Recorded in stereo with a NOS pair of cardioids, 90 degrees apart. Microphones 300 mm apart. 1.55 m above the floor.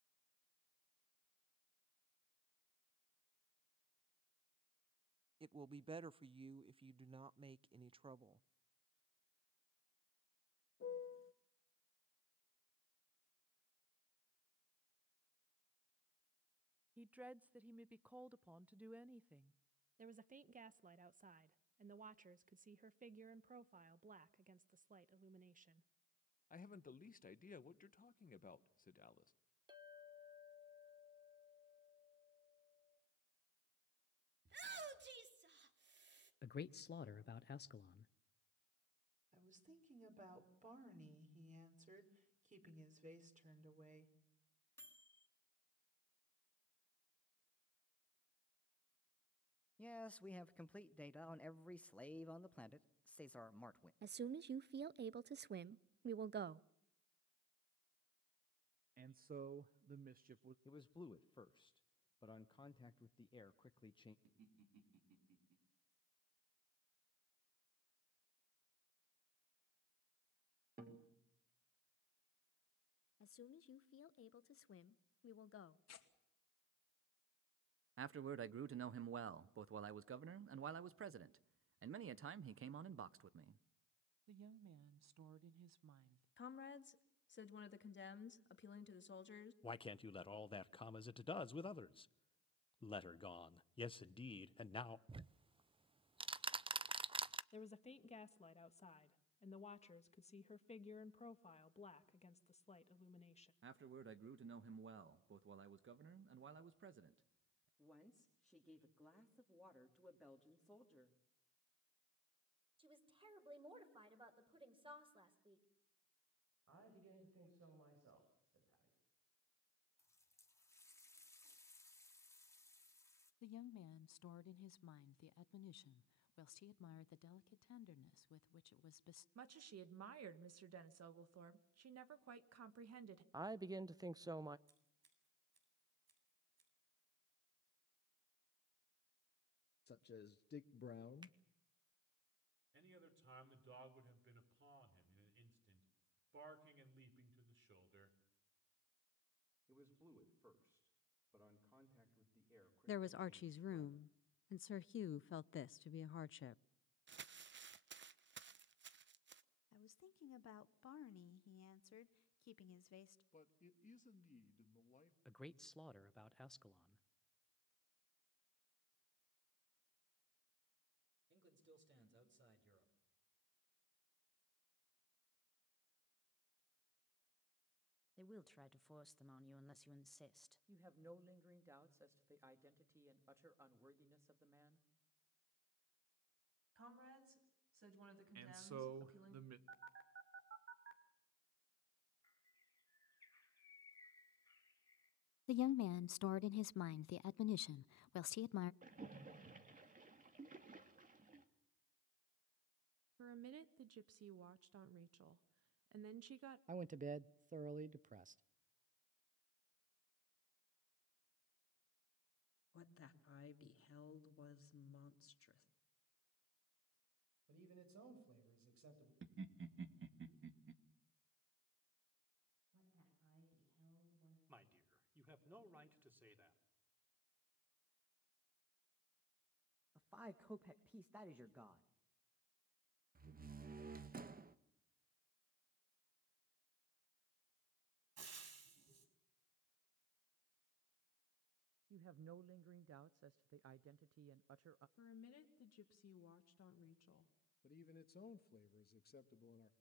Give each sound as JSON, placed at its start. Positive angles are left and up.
{"t": 5.4, "sound": "a woman speaking", "azimuth_deg": -20, "distance_m": 0.6}
{"t": 10.8, "sound": "a piano", "azimuth_deg": 45, "distance_m": 1.7}
{"t": 17.0, "sound": "a woman speaking", "azimuth_deg": -5, "distance_m": 0.8}
{"t": 20.0, "sound": "a woman speaking", "azimuth_deg": -25, "distance_m": 1.2}
{"t": 26.5, "sound": "a man speaking", "azimuth_deg": 30, "distance_m": 1.4}
{"t": 29.7, "sound": "a clink", "azimuth_deg": -15, "distance_m": 3.0}
{"t": 34.5, "sound": "a shout", "azimuth_deg": -35, "distance_m": 3.5}
{"t": 36.4, "sound": "a man speaking", "azimuth_deg": 35, "distance_m": 0.9}
{"t": 39.3, "sound": "a woman speaking", "azimuth_deg": -25, "distance_m": 5.5}
{"t": 44.8, "sound": "a microwave", "azimuth_deg": 10, "distance_m": 2.5}
{"t": 49.8, "sound": "a man speaking", "azimuth_deg": 5, "distance_m": 1.1}
{"t": 54.0, "sound": "a woman speaking", "azimuth_deg": -35, "distance_m": 0.7}
{"t": 59.0, "sound": "a man speaking", "azimuth_deg": -30, "distance_m": 0.8}
{"t": 60.6, "sound": "a man speaking", "azimuth_deg": 15, "distance_m": 1.0}
{"t": 64.2, "sound": "laughter", "azimuth_deg": -65, "distance_m": 4.0}
{"t": 70.8, "sound": "a guitar", "azimuth_deg": -30, "distance_m": 6.5}
{"t": 73.2, "sound": "a woman speaking", "azimuth_deg": 50, "distance_m": 1.1}
{"t": 75.9, "sound": "tearing paper", "azimuth_deg": 60, "distance_m": 2.5}
{"t": 78.0, "sound": "a man speaking", "azimuth_deg": -45, "distance_m": 1.1}
{"t": 84.3, "sound": "a woman speaking", "azimuth_deg": -60, "distance_m": 1.4}
{"t": 86.4, "sound": "a woman speaking", "azimuth_deg": 40, "distance_m": 2.5}
{"t": 89.6, "sound": "a man speaking", "azimuth_deg": 20, "distance_m": 1.1}
{"t": 95.1, "sound": "ticking", "azimuth_deg": -15, "distance_m": 0.7}
{"t": 97.5, "sound": "a woman speaking", "azimuth_deg": 20, "distance_m": 2.0}
{"t": 103.6, "sound": "a man speaking", "azimuth_deg": -45, "distance_m": 1.3}
{"t": 107.8, "sound": "a woman speaking", "azimuth_deg": 0, "distance_m": 3.0}
{"t": 112.8, "sound": "a woman speaking", "azimuth_deg": -15, "distance_m": 5.5}
{"t": 116.7, "sound": "a woman speaking", "azimuth_deg": -55, "distance_m": 8.5}
{"t": 120.0, "sound": "a running tap", "azimuth_deg": 10, "distance_m": 2.5}
{"t": 123.4, "sound": "a woman speaking", "azimuth_deg": 65, "distance_m": 0.9}
{"t": 129.3, "sound": "a woman speaking", "azimuth_deg": -55, "distance_m": 2.0}
{"t": 133.3, "sound": "a woman speaking", "azimuth_deg": -10, "distance_m": 0.9}
{"t": 134.7, "sound": "scissors", "azimuth_deg": -55, "distance_m": 8.5}
{"t": 139.9, "sound": "a man speaking", "azimuth_deg": 35, "distance_m": 1.1}
{"t": 141.2, "sound": "a finger snap", "azimuth_deg": -15, "distance_m": 1.2}
{"t": 142.7, "sound": "a man speaking", "azimuth_deg": -40, "distance_m": 6.0}
{"t": 149.7, "sound": "a man speaking", "azimuth_deg": -5, "distance_m": 4.5}
{"t": 152.9, "sound": "a woman speaking", "azimuth_deg": 45, "distance_m": 0.6}
{"t": 157.1, "sound": "crumpling", "azimuth_deg": -40, "distance_m": 1.0}
{"t": 159.7, "sound": "a woman speaking", "azimuth_deg": 60, "distance_m": 1.4}
{"t": 163.3, "sound": "a man speaking", "azimuth_deg": 25, "distance_m": 2.5}
{"t": 165.2, "sound": "a man speaking", "azimuth_deg": 0, "distance_m": 1.2}
{"t": 171.3, "sound": "a man speaking", "azimuth_deg": -40, "distance_m": 7.0}
{"t": 178.2, "sound": "a woman speaking", "azimuth_deg": 0, "distance_m": 1.4}
{"t": 180.7, "sound": "a woman speaking", "azimuth_deg": -10, "distance_m": 3.0}
{"t": 186.8, "sound": "a woman speaking", "azimuth_deg": -45, "distance_m": 9.0}
{"t": 188.3, "sound": "a man speaking", "azimuth_deg": -60, "distance_m": 1.7}
{"t": 189.7, "sound": "a phone buzzing", "azimuth_deg": -40, "distance_m": 3.0}
{"t": 192.2, "sound": "a bird", "azimuth_deg": 10, "distance_m": 4.5}
{"t": 195.5, "sound": "a woman speaking", "azimuth_deg": 60, "distance_m": 0.6}
{"t": 198.8, "sound": "a splash", "azimuth_deg": -25, "distance_m": 2.5}
{"t": 203.2, "sound": "a woman speaking", "azimuth_deg": -55, "distance_m": 1.0}
{"t": 206.7, "sound": "a man speaking", "azimuth_deg": -25, "distance_m": 0.8}
{"t": 212.7, "sound": "a woman speaking", "azimuth_deg": 50, "distance_m": 2.5}
{"t": 217.5, "sound": "a man speaking", "azimuth_deg": -70, "distance_m": 7.0}
{"t": 219.2, "sound": "laughter", "azimuth_deg": -40, "distance_m": 2.5}
{"t": 222.7, "sound": "a woman speaking", "azimuth_deg": -60, "distance_m": 9.0}
{"t": 224.5, "sound": "a man speaking", "azimuth_deg": -5, "distance_m": 4.5}
{"t": 229.9, "sound": "a man speaking", "azimuth_deg": -5, "distance_m": 1.8}
{"t": 233.2, "sound": "a door slam", "azimuth_deg": -30, "distance_m": 1.4}
{"t": 238.2, "sound": "frying", "azimuth_deg": -60, "distance_m": 5.0}
{"t": 241.9, "sound": "a woman speaking", "azimuth_deg": -55, "distance_m": 0.8}
{"t": 245.0, "sound": "a woman speaking", "azimuth_deg": 60, "distance_m": 2.0}
{"t": 247.6, "sound": "a man speaking", "azimuth_deg": 30, "distance_m": 2.0}